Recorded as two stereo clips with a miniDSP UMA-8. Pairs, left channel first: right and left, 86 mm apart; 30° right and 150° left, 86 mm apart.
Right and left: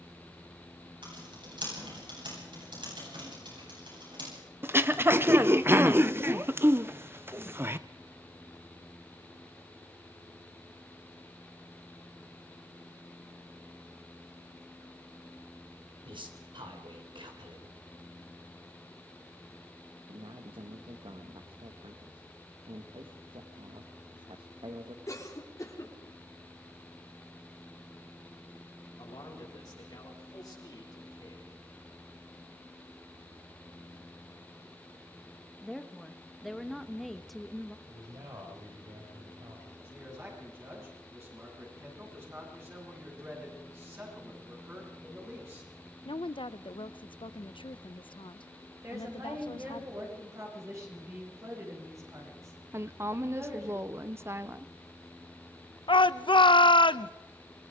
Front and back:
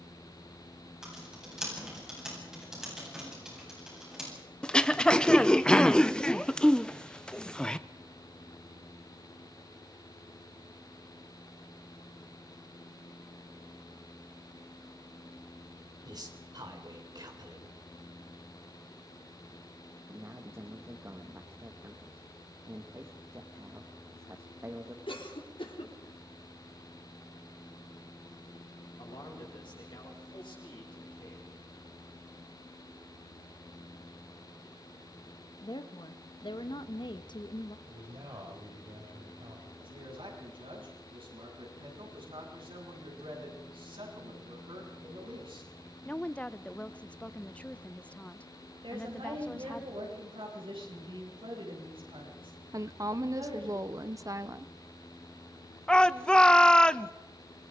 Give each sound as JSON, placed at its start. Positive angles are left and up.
{"t": 1.0, "sound": "typing on a keyboard", "azimuth_deg": 65, "distance_m": 9.5}
{"t": 4.6, "sound": "throat clearing", "azimuth_deg": 45, "distance_m": 0.7}
{"t": 16.1, "sound": "a man speaking", "azimuth_deg": 110, "distance_m": 4.0}
{"t": 20.1, "sound": "a man speaking", "azimuth_deg": 90, "distance_m": 1.7}
{"t": 25.1, "sound": "a cough", "azimuth_deg": -40, "distance_m": 3.5}
{"t": 29.0, "sound": "a man speaking", "azimuth_deg": -50, "distance_m": 7.5}
{"t": 35.6, "sound": "a woman speaking", "azimuth_deg": 0, "distance_m": 1.2}
{"t": 37.9, "sound": "a man speaking", "azimuth_deg": 125, "distance_m": 5.0}
{"t": 39.8, "sound": "a man speaking", "azimuth_deg": 150, "distance_m": 8.5}
{"t": 46.0, "sound": "a woman speaking", "azimuth_deg": -105, "distance_m": 0.7}
{"t": 48.8, "sound": "a woman speaking", "azimuth_deg": 145, "distance_m": 7.0}
{"t": 52.7, "sound": "a woman speaking", "azimuth_deg": 135, "distance_m": 0.7}
{"t": 55.9, "sound": "a shout", "azimuth_deg": -110, "distance_m": 0.7}